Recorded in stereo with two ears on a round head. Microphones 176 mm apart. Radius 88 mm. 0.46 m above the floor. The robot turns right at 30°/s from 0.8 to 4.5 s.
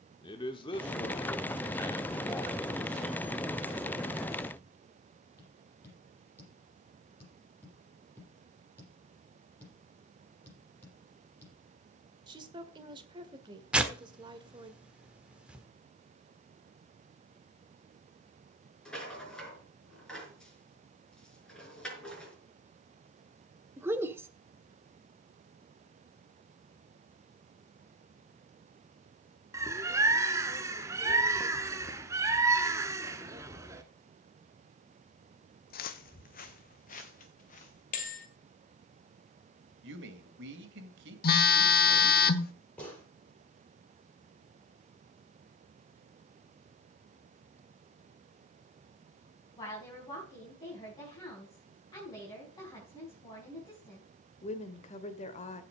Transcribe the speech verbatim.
It is this She spoke English perfectly, with a slight foreign Goodness. You mean we can keep While they were walking, they heard the hounds, and later the huntsman's horn in the distance. Women covered their eyes.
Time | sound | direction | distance
0.2 | a man speaking | 25° left (ahead or behind) | 1.2 m
5.4 | tapping | 10° left (ahead or behind) | 7.5 m
12.3 | a woman speaking | 25° right (ahead or behind) | 1.7 m
13.7 | tearing paper | 5° right (ahead or behind) | 1.3 m
18.9 | a rattle | 5° left (ahead or behind) | 5.5 m
23.8 | a woman speaking | 10° right (ahead or behind) | 1.0 m
29.5 | a bird | 15° right (ahead or behind) | 1.1 m
35.7 | footsteps | 50° left (ahead or behind) | 1.0 m
37.9 | a bell | 45° left (ahead or behind) | 1.9 m
39.8 | a man speaking | 65° right (ahead or behind) | 2.5 m
41.2 | a phone buzzing | 50° left (ahead or behind) | 1.1 m
42.8 | a gunshot | 5° left (ahead or behind) | 8.5 m
49.6 | a woman speaking | 20° left (ahead or behind) | 4.5 m
54.4 | a woman speaking | 35° left (ahead or behind) | 1.5 m